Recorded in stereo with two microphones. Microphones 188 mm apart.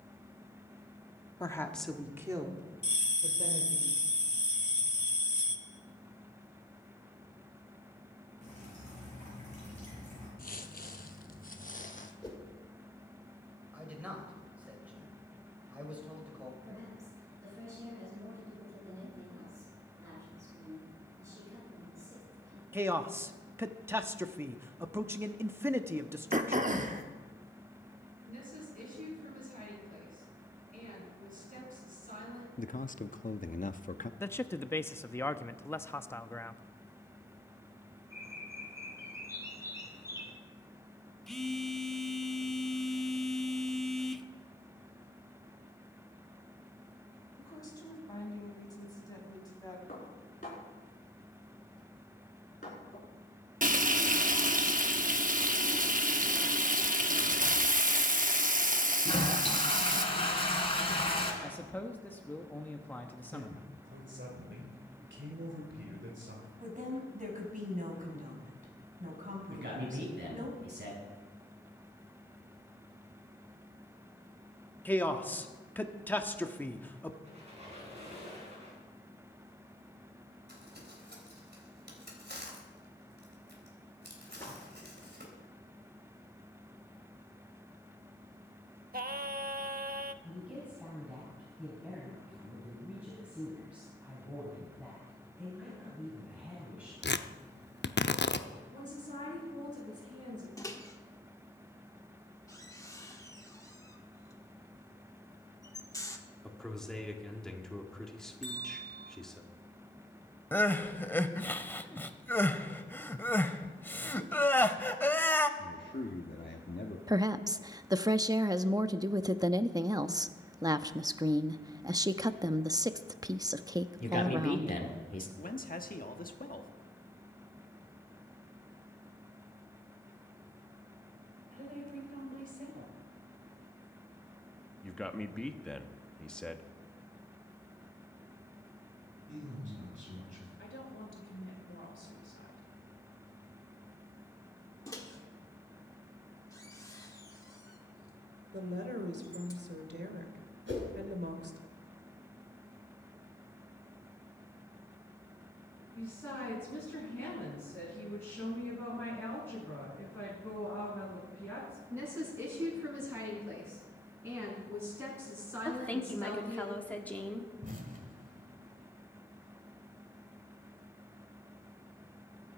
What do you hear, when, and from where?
1.4 s a woman speaking: 20° left (ahead or behind), 1.2 m; by 3.8 s 40° right (ahead or behind), 2.5 m
2.8 s a bell: 60° left (ahead or behind), 1.4 m
8.4 s dripping: 35° right (ahead or behind), 7 m
10.4 s footsteps: 50° left (ahead or behind), 0.9 m; by 12.1 s 40° left (ahead or behind), 1.5 m
12.2 s a whoosh: 20° left (ahead or behind), 2.5 m
13.7 s a man speaking: 5° right (ahead or behind), 3.5 m
16.6 s a woman speaking: 15° right (ahead or behind), 8 m
22.7 s a man speaking: 10° right (ahead or behind), 0.8 m
26.3 s throat clearing: 40° right (ahead or behind), 1.0 m
28.3 s a woman speaking: 45° right (ahead or behind), 7 m
32.6 s a man speaking: 40° left (ahead or behind), 0.6 m
34.2 s a man speaking: 10° left (ahead or behind), 0.5 m
38.1 s a bird: 15° right (ahead or behind), 3 m
41.3 s a phone buzzing: centre (ahead or behind), 0.8 m
47.4 s a woman speaking: 20° left (ahead or behind), 4.5 m
49.9 s dishes clattering: 40° left (ahead or behind), 6 m
53.6 s frying: 45° right (ahead or behind), 0.9 m
59.0 s a toilet flushing: 30° left (ahead or behind), 2.5 m
61.4 s a man speaking: 10° left (ahead or behind), 1.1 m
63.3 s a man speaking: 70° right (ahead or behind), 3 m
66.6 s a woman speaking: 40° right (ahead or behind), 4.5 m
69.5 s a man speaking: 60° right (ahead or behind), 7 m
74.8 s a man speaking: 10° left (ahead or behind), 1.1 m
77.2 s a squeak: 35° right (ahead or behind), 5.5 m
80.5 s crumpling: 60° right (ahead or behind), 3.5 m
84.2 s a splash: 10° left (ahead or behind), 7.5 m
88.9 s singing: 45° right (ahead or behind), 0.6 m
90.2 s a woman speaking: 5° right (ahead or behind), 4 m
97.0 s tearing paper: 60° left (ahead or behind), 0.6 m
98.7 s a woman speaking: 40° right (ahead or behind), 7.5 m
100.6 s a microwave: 15° left (ahead or behind), 1.2 m
106.4 s a man speaking: 5° left (ahead or behind), 2.0 m
108.4 s a bell: 70° right (ahead or behind), 6.5 m
110.5 s crying: 10° left (ahead or behind), 0.8 m
115.6 s a man speaking: 55° left (ahead or behind), 1.3 m
117.1 s a woman speaking: 20° right (ahead or behind), 0.6 m
124.0 s a man speaking: 45° left (ahead or behind), 2 m
125.4 s a man speaking: 45° left (ahead or behind), 1.3 m
131.5 s a woman speaking: 45° right (ahead or behind), 3.5 m
134.8 s a man speaking: 5° left (ahead or behind), 0.9 m
139.3 s a man speaking: 40° right (ahead or behind), 6 m
140.6 s a woman speaking: 75° left (ahead or behind), 2.5 m
144.9 s a microwave: 15° left (ahead or behind), 1.6 m
148.5 s a woman speaking: 60° right (ahead or behind), 2 m
150.7 s a whoosh: 75° right (ahead or behind), 4.5 m
155.9 s a woman speaking: 10° left (ahead or behind), 6 m
161.9 s a woman speaking: 10° right (ahead or behind), 8.5 m
165.7 s a woman speaking: 10° left (ahead or behind), 1.4 m
167.6 s an explosion: 40° right (ahead or behind), 1.6 m